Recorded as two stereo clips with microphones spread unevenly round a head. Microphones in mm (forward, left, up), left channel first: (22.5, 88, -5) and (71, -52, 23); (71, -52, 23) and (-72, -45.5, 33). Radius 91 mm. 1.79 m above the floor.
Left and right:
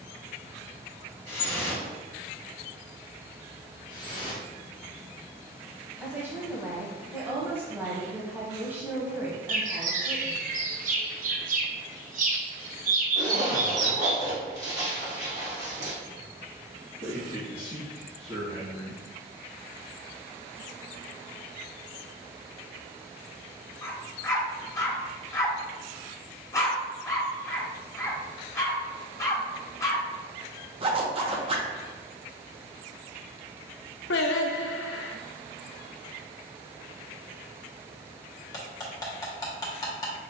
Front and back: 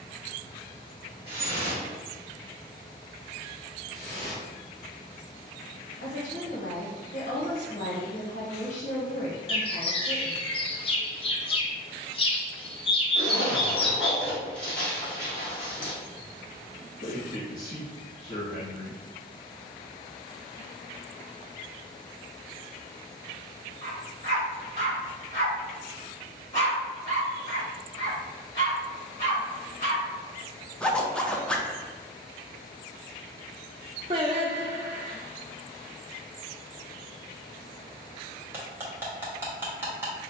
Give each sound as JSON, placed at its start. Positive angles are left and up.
{"t": 1.3, "sound": "dripping", "azimuth_deg": 175, "distance_m": 1.5}
{"t": 3.9, "sound": "dripping", "azimuth_deg": 65, "distance_m": 1.6}
{"t": 6.0, "sound": "a woman speaking", "azimuth_deg": -10, "distance_m": 0.9}
{"t": 9.5, "sound": "a bird", "azimuth_deg": -55, "distance_m": 0.7}
{"t": 13.2, "sound": "a zipper", "azimuth_deg": -85, "distance_m": 1.9}
{"t": 17.0, "sound": "a man speaking", "azimuth_deg": -45, "distance_m": 1.5}
{"t": 23.8, "sound": "a dog barking", "azimuth_deg": 45, "distance_m": 1.5}
{"t": 30.8, "sound": "a zipper", "azimuth_deg": -90, "distance_m": 0.6}
{"t": 34.1, "sound": "singing", "azimuth_deg": 110, "distance_m": 0.6}
{"t": 38.5, "sound": "cutlery clinking", "azimuth_deg": 165, "distance_m": 0.9}